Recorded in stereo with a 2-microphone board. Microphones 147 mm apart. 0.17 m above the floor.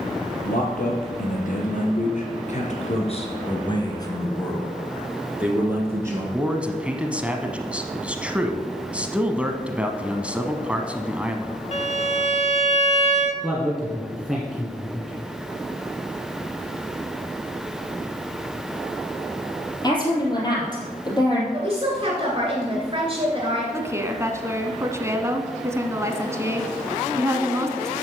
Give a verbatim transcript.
Locked up in a dead language, kept close, away from the world. They were like the hordes of painted savages, it is true, still lurked about the unsettled parts of the island. Lovely, thank you. As when we went out, the Baron, but we still kept up our intimate friendship and our... Look here, that's where Portuelo, who's in the licentiate, you have the most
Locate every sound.
0.4 s a man speaking: 70° left (ahead or behind), 4 m; by 6.2 s 25° right (ahead or behind), 2.5 m
6.3 s a man speaking: 10° right (ahead or behind), 1.0 m
11.7 s a violin: 45° left (ahead or behind), 1.0 m
13.4 s a man speaking: centre (ahead or behind), 1.6 m
19.8 s a woman speaking: 30° left (ahead or behind), 4 m
21.5 s a woman speaking: 35° right (ahead or behind), 2.5 m
23.7 s a woman speaking: 20° right (ahead or behind), 1.3 m